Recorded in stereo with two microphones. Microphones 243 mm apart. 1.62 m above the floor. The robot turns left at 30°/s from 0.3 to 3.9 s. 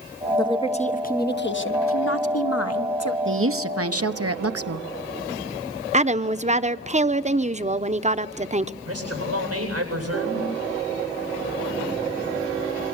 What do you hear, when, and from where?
0.4 s a woman speaking: 165° left, 1.3 m; by 3.1 s 80° left, 1.3 m
3.2 s a woman speaking: 55° right (ahead or behind), 1.0 m; by 4.8 s 75° right (ahead or behind), 1.0 m
5.9 s a woman speaking: 30° right (ahead or behind), 0.6 m
8.8 s a man speaking: 75° right (ahead or behind), 8.5 m